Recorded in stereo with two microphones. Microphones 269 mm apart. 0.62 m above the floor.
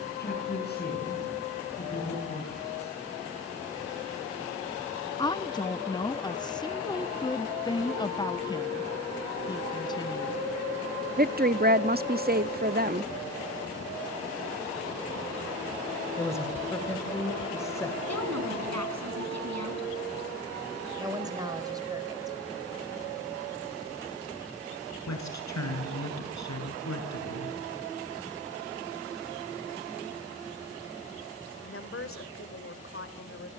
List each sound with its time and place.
0.2 s a woman speaking: 35° left (ahead or behind), 8 m
5.2 s a woman speaking: 15° left (ahead or behind), 0.6 m
11.2 s a woman speaking: 35° right (ahead or behind), 0.6 m
16.2 s a woman speaking: 10° left (ahead or behind), 3 m
18.1 s a woman speaking: 70° right (ahead or behind), 5 m
21.0 s a woman speaking: 15° right (ahead or behind), 3.5 m
25.1 s a woman speaking: 80° left, 6.5 m
31.6 s a woman speaking: 50° left (ahead or behind), 2.5 m